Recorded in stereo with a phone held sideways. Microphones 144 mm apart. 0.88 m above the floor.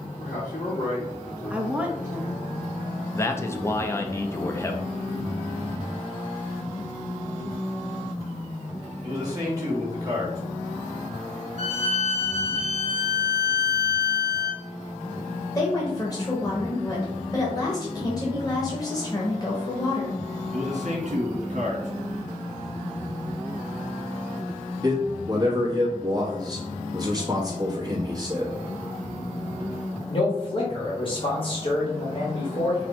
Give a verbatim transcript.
Perhaps you are right. I want to. That is why I need your help. Do the same too with the cards. They went first for water and wood, but at last it came to be Lazarus' turn to go for water. Do the same too with the cards. It, whatever it was, was responsible for him, he said. No flicker of response stirred in the man before him.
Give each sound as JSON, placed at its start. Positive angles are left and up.
{"t": 0.2, "sound": "a man speaking", "side_deg": 75, "distance_m": 2.0}
{"t": 1.5, "sound": "a woman speaking", "side_deg": -10, "distance_m": 0.7}
{"t": 3.1, "sound": "a man speaking", "side_deg": 20, "distance_m": 0.6}
{"t": 9.0, "sound": "a man speaking", "side_deg": -25, "distance_m": 1.8}
{"t": 11.6, "sound": "a violin", "side_deg": 50, "distance_m": 0.7}
{"t": 15.6, "sound": "a woman speaking", "side_deg": 30, "distance_m": 1.0}
{"t": 20.5, "sound": "a man speaking", "side_deg": -60, "distance_m": 1.8}
{"t": 24.8, "sound": "a man speaking", "side_deg": -30, "distance_m": 1.2}
{"t": 30.1, "sound": "a man speaking", "side_deg": 45, "distance_m": 1.2}